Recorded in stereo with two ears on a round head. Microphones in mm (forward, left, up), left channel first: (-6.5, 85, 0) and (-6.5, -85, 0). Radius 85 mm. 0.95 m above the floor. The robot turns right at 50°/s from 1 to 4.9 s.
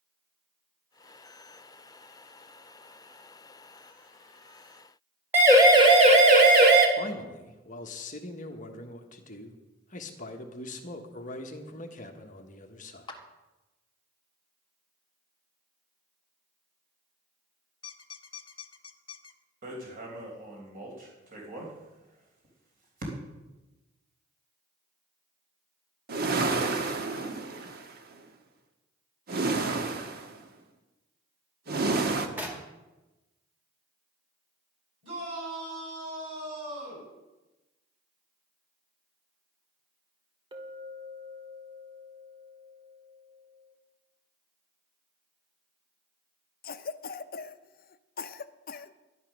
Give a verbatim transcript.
Finally, while sitting there wondering what to do, I spied a blue smoke arising from a cabin on the other side. Hammer on mulch, take one.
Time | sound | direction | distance
5.3 | a siren | 10° right (ahead or behind) | 2.5 m
7.0 | a man speaking | 40° left (ahead or behind) | 1.3 m
13.1 | a clap | 25° left (ahead or behind) | 1.5 m
17.8 | a squeak | 25° left (ahead or behind) | 0.8 m
19.6 | hammering | 50° right (ahead or behind) | 3.5 m
26.1 | a whoosh | 55° right (ahead or behind) | 1.3 m
32.4 | knocking | 10° right (ahead or behind) | 1.8 m
35.0 | a shout | 45° right (ahead or behind) | 5.5 m
40.5 | a clink | 25° right (ahead or behind) | 1.8 m
46.6 | a cough | 50° left (ahead or behind) | 0.7 m